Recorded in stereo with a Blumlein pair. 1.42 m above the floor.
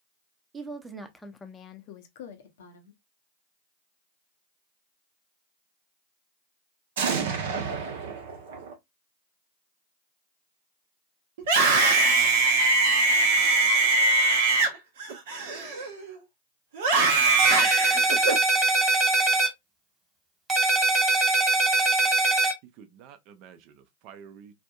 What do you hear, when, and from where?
0.5 s a woman speaking: 20° right, 0.9 m; by 3.0 s 75° left, 1.1 m
7.0 s an explosion: 55° right, 0.8 m
11.4 s a scream: 55° right, 0.7 m
17.4 s a ringtone: 15° right, 1.4 m
22.6 s a man speaking: 40° right, 0.6 m